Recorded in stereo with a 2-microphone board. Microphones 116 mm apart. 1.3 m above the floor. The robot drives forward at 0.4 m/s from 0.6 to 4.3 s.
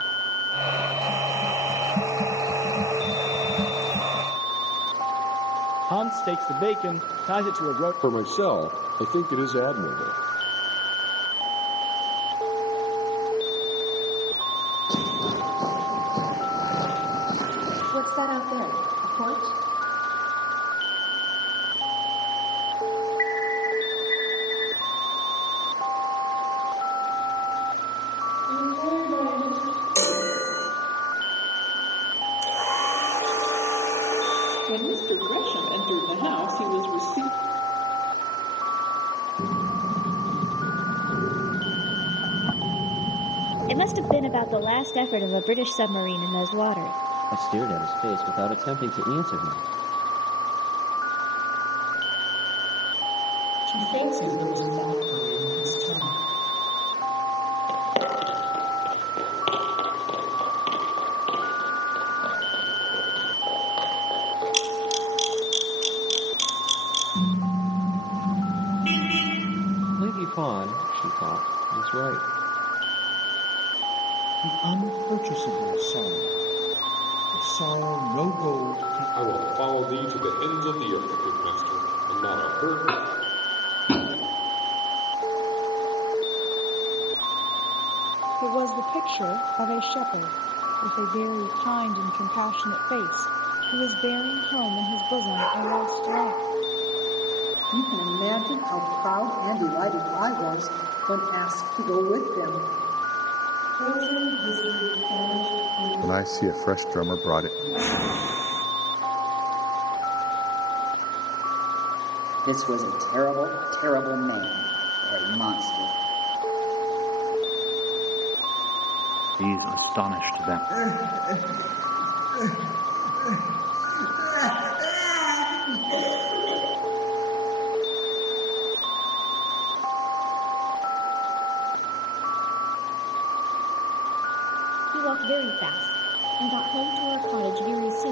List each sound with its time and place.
5.9 s a man speaking: 5° left (ahead or behind), 0.6 m
8.0 s a man speaking: 60° left (ahead or behind), 0.9 m
14.9 s a rattle: 30° left (ahead or behind), 7 m
17.9 s a woman speaking: 40° right (ahead or behind), 3.5 m
23.2 s an alarm: 30° left (ahead or behind), 6.5 m
28.5 s a woman speaking: 50° left (ahead or behind), 6 m
29.9 s a chime: 20° left (ahead or behind), 2.5 m
32.4 s a hair dryer: 25° left (ahead or behind), 8.5 m
34.7 s a woman speaking: 70° left (ahead or behind), 3 m
39.4 s breathing: 25° left (ahead or behind), 2.0 m
43.7 s a woman speaking: 80° left, 0.6 m
47.3 s a man speaking: 5° left (ahead or behind), 0.9 m
53.7 s a woman speaking: 60° left (ahead or behind), 6 m
57.7 s footsteps: 75° left (ahead or behind), 6.5 m; by 64.4 s 40° left (ahead or behind), 13 m
64.5 s a camera shutter: 85° right, 1.9 m
67.2 s a car horn: 65° left (ahead or behind), 8 m
70.0 s a man speaking: 10° left (ahead or behind), 1.0 m
74.4 s a woman speaking: 80° left, 1.8 m
79.2 s a man speaking: 65° left (ahead or behind), 4.5 m
82.9 s tapping: 10° left (ahead or behind), 3 m
88.4 s a woman speaking: 55° left (ahead or behind), 0.7 m
95.3 s a dog barking: 25° left (ahead or behind), 6.5 m
97.7 s a woman speaking: 35° left (ahead or behind), 2.5 m
103.8 s a woman speaking: 70° left (ahead or behind), 9 m
106.0 s a man speaking: 35° left (ahead or behind), 0.5 m
107.6 s a whoosh: 20° left (ahead or behind), 1.8 m
112.5 s a man speaking: 35° right (ahead or behind), 2.5 m
119.4 s a man speaking: 15° right (ahead or behind), 0.9 m
120.7 s crying: 30° left (ahead or behind), 4.5 m
125.9 s a cough: 65° left (ahead or behind), 9.5 m
134.9 s a woman speaking: 60° right (ahead or behind), 1.2 m